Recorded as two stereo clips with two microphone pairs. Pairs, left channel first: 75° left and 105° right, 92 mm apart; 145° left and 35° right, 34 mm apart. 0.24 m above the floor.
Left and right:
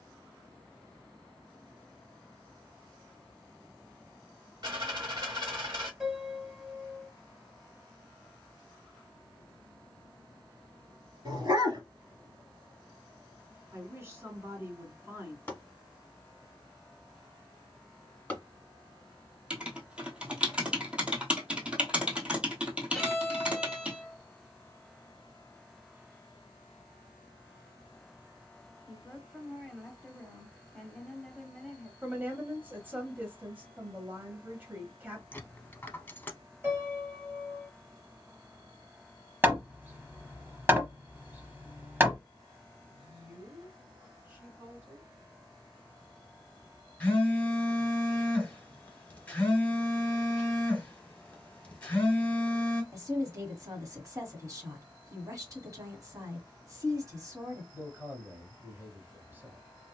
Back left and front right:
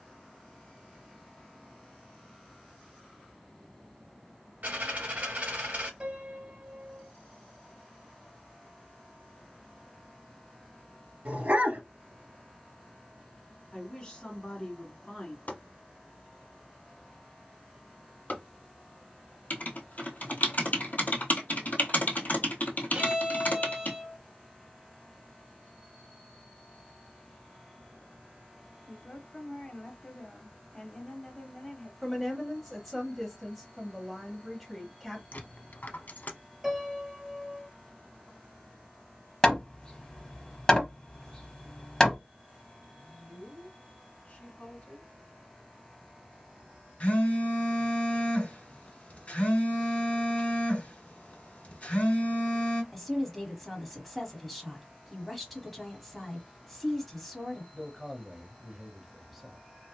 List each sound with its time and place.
4.6 s a dropped coin: 65° right, 1.2 m
6.0 s a piano: 10° right, 0.9 m
11.2 s a dog barking: 70° right, 1.4 m
13.7 s a woman speaking: 160° right, 2 m
15.5 s chopping: 145° left, 1.3 m
19.5 s writing: straight behind, 1.2 m
22.9 s a violin: 5° right, 1.8 m
28.9 s a woman speaking: 155° left, 0.9 m
32.0 s a woman speaking: 135° right, 0.9 m
35.3 s a dropped coin: 140° left, 0.5 m
36.6 s a piano: 110° right, 1.1 m
39.4 s hammering: 160° right, 0.9 m
42.9 s a woman speaking: 170° right, 2 m
47.0 s a phone buzzing: 145° left, 1.2 m
52.9 s a woman speaking: 135° right, 1.3 m
57.7 s a man speaking: 120° right, 1.0 m